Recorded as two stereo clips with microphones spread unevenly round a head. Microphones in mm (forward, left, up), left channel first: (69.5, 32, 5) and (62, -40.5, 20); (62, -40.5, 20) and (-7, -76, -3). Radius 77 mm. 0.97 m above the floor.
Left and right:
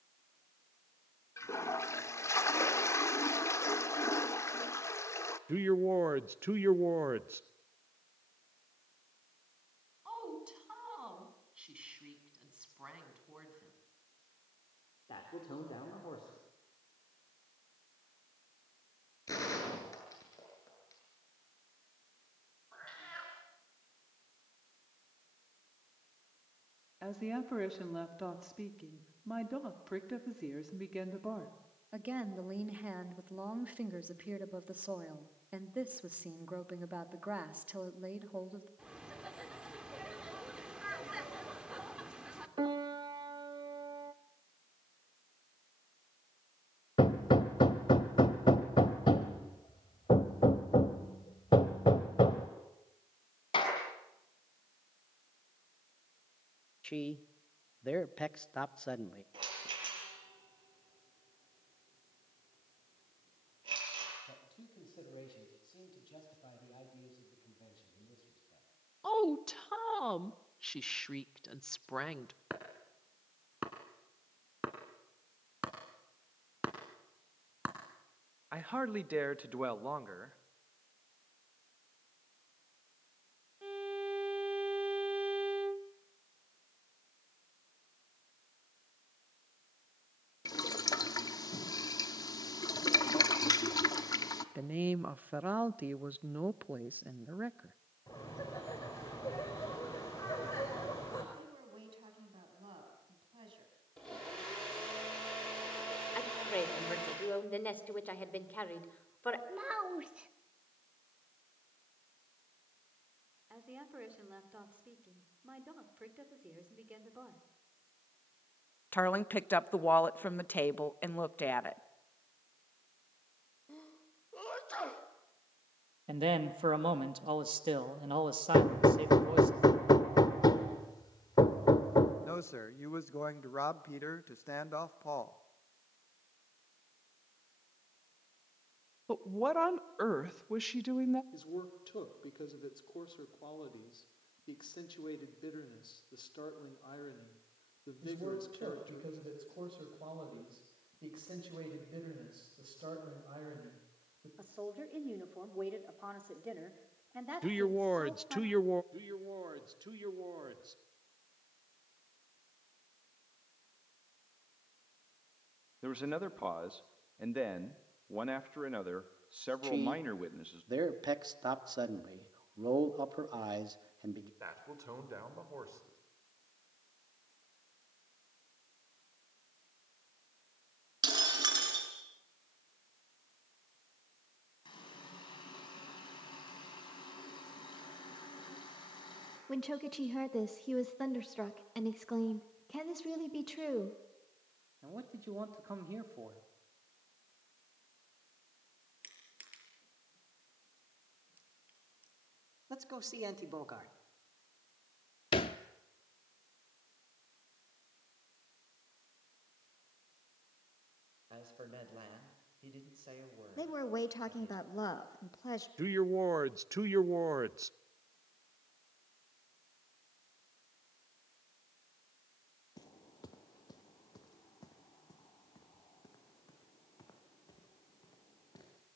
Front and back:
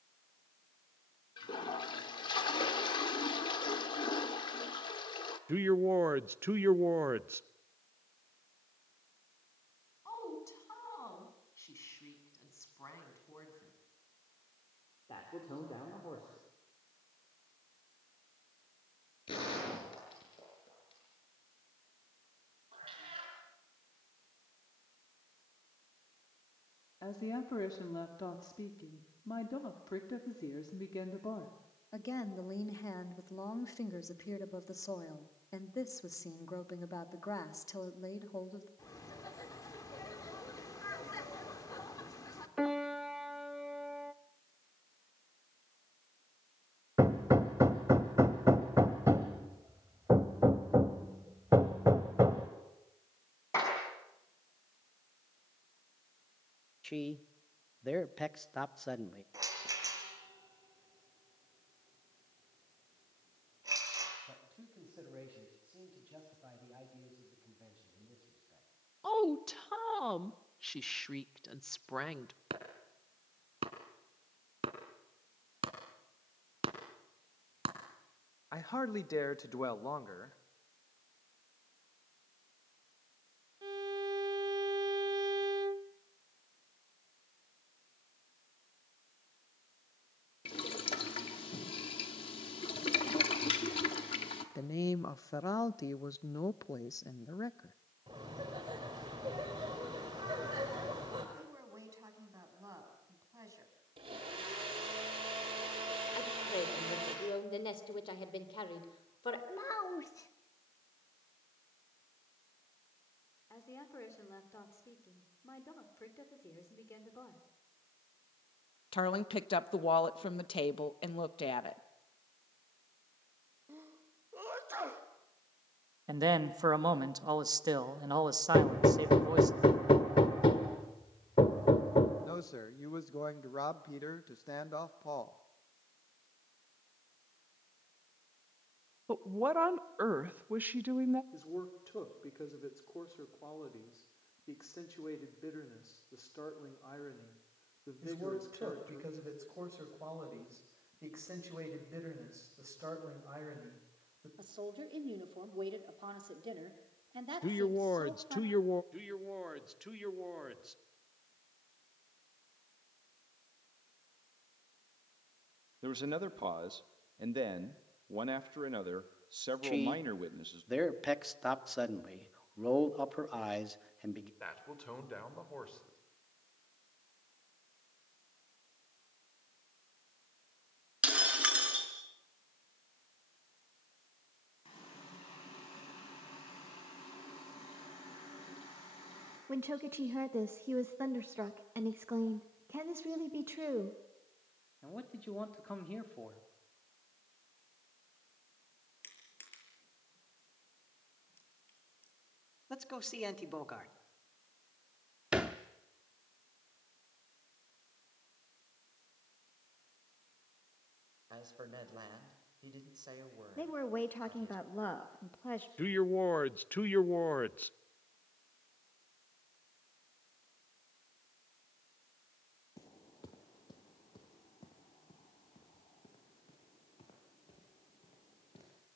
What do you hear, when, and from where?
1.4 s a toilet flushing: 30° left, 1.2 m
5.5 s a man speaking: 165° right, 0.5 m
10.1 s a woman speaking: 20° right, 7 m
15.1 s a man speaking: 90° left, 3.5 m
19.3 s a gunshot: 40° left, 8 m
22.7 s a cat meowing: 170° left, 4 m
27.0 s a woman speaking: 10° right, 2 m
31.9 s a woman speaking: 25° right, 2.5 m
38.8 s laughter: 15° right, 3 m
42.6 s a piano: 80° right, 1.0 m
47.0 s hammering: 130° left, 1.0 m
53.5 s a clap: 100° left, 6.5 m
56.8 s a man speaking: 135° left, 0.6 m
59.3 s a rattle: 110° right, 5 m
64.3 s a man speaking: 130° left, 5.5 m
69.0 s a woman speaking: 140° left, 0.6 m
72.5 s chopping: 170° right, 1.9 m
78.5 s a man speaking: 20° right, 1.2 m
83.6 s a violin: straight behind, 0.5 m
90.5 s boiling: 50° left, 1.4 m
94.5 s a woman speaking: 20° right, 0.5 m
98.1 s laughter: 150° left, 5.5 m
101.3 s a woman speaking: 105° right, 6 m
104.0 s a blender: 170° left, 6.5 m
106.2 s a woman speaking: 20° left, 3 m
109.5 s a child speaking: 20° right, 1.6 m
113.5 s a woman speaking: 25° right, 3 m
118.9 s a woman speaking: 30° left, 0.9 m
123.7 s a sneeze: 155° left, 1.7 m
126.1 s a man speaking: 130° right, 1.2 m
128.5 s hammering: 50° left, 1.7 m
132.2 s a man speaking: 85° left, 0.7 m
139.1 s a woman speaking: 165° left, 0.6 m
141.3 s a man speaking: 100° left, 2.5 m
148.0 s a man speaking: 95° right, 6 m
154.4 s a woman speaking: 175° right, 2.5 m
157.4 s a man speaking: straight ahead, 0.6 m
158.9 s a man speaking: 70° right, 2 m
165.8 s a man speaking: straight behind, 0.9 m
169.6 s a man speaking: 65° right, 1.7 m
174.4 s a man speaking: 50° right, 4 m
181.0 s breaking glass: 75° right, 8.5 m
184.7 s a running tap: 80° left, 5.5 m
189.5 s a woman speaking: 165° left, 1.4 m
194.8 s a man speaking: 45° right, 1.9 m
199.0 s crushing: 30° right, 7.5 m
202.7 s a man speaking: 55° right, 2.5 m
205.3 s a thud: 115° left, 0.7 m
211.3 s a man speaking: 125° right, 4 m
213.6 s a woman speaking: 110° left, 1.4 m
215.8 s a man speaking: 45° right, 0.6 m
222.8 s footsteps: 55° left, 1.6 m; by 228.7 s 50° left, 7.5 m